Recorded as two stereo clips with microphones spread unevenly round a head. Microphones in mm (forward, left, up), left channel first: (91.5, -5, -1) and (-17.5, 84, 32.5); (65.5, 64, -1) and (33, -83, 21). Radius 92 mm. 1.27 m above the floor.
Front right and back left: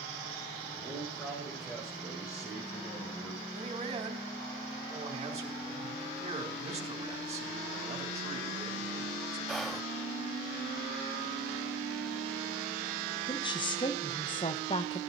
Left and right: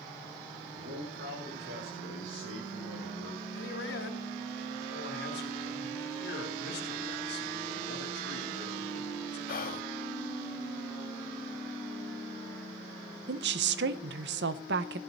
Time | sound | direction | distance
0.7 | a man speaking | 130° right | 8 m
3.5 | a man speaking | 95° left | 4 m
9.5 | whispering | 50° left | 0.7 m
13.3 | a woman speaking | 105° right | 0.9 m